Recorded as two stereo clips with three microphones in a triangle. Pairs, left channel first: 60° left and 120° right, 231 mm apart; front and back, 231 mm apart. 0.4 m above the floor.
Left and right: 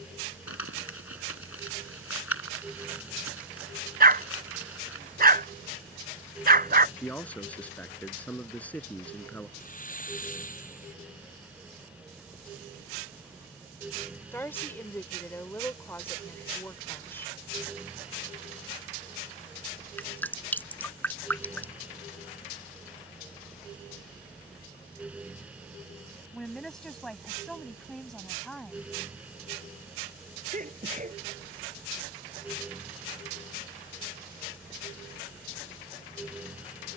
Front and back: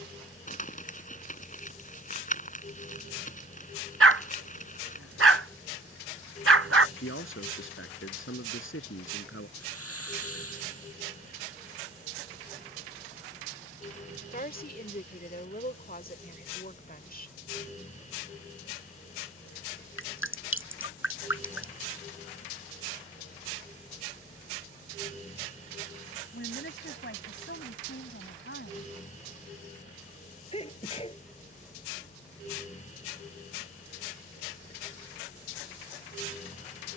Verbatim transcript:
He also suspected some of the cities in California. Darcy indicated a little closet near his workbench. When a minister's wife has so many claims on her time.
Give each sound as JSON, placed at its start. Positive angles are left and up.
{"t": 0.5, "sound": "crumpling", "azimuth_deg": 55}
{"t": 4.0, "sound": "a dog barking", "azimuth_deg": -165}
{"t": 7.0, "sound": "a man speaking", "azimuth_deg": -25}
{"t": 9.6, "sound": "a hiss", "azimuth_deg": 5}
{"t": 14.3, "sound": "a woman speaking", "azimuth_deg": -15}
{"t": 20.0, "sound": "dripping", "azimuth_deg": -20}
{"t": 26.3, "sound": "a woman speaking", "azimuth_deg": -25}
{"t": 30.5, "sound": "a sneeze", "azimuth_deg": -65}